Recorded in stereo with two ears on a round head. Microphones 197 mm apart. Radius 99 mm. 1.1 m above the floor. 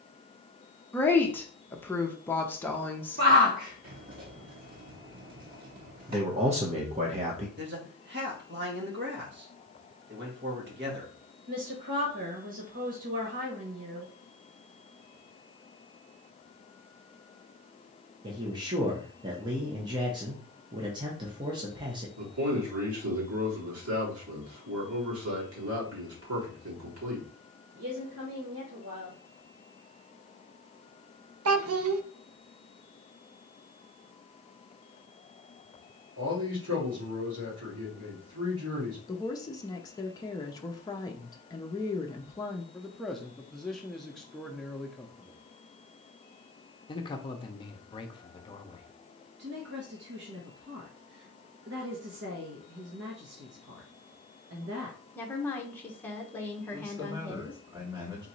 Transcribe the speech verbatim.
Great, approved Bob Stallings. Fuck! They were also made quite happy. There's a hat lying in the grass. They went forward together. Mister Crocker was opposed to our hiring you. Yet he was sure that Lee and Jackson would attempt to force a passage. The point is reached in the growth of establishments where oversight cannot be as perfect and complete. He isn't coming yet a while. Daddy. All these troubles arose after he had made three journeys. The horses next their carriage were frightened and reared and plunged. For the present, the position is extraordinarily comfortable. Then a couple of them made a break from the doorway. To make restitution of a part. That is to say, His Majesty's part. And that... Never mind, she said, laying her What's hand on matter? his. I managed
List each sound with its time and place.
0.9 s a woman speaking: 10° left (ahead or behind), 0.7 m
3.2 s a shout: 45° right (ahead or behind), 0.7 m
6.1 s a man speaking: 30° right (ahead or behind), 0.9 m
7.6 s a man speaking: 50° right (ahead or behind), 1.8 m
11.5 s a woman speaking: 60° right (ahead or behind), 1.2 m
18.2 s a man speaking: 20° right (ahead or behind), 0.9 m
22.2 s a man speaking: 65° right (ahead or behind), 2.5 m
27.8 s a woman speaking: 75° right (ahead or behind), 1.9 m
31.4 s a child speaking: 70° right (ahead or behind), 0.6 m
36.2 s a man speaking: 70° right (ahead or behind), 2 m
39.1 s a woman speaking: 15° left (ahead or behind), 0.6 m
42.7 s a man speaking: centre (ahead or behind), 0.6 m
46.9 s a man speaking: 20° left (ahead or behind), 0.6 m
49.4 s a woman speaking: 55° right (ahead or behind), 1.0 m
55.1 s a woman speaking: 10° left (ahead or behind), 1.0 m
56.7 s a man speaking: 20° right (ahead or behind), 1.6 m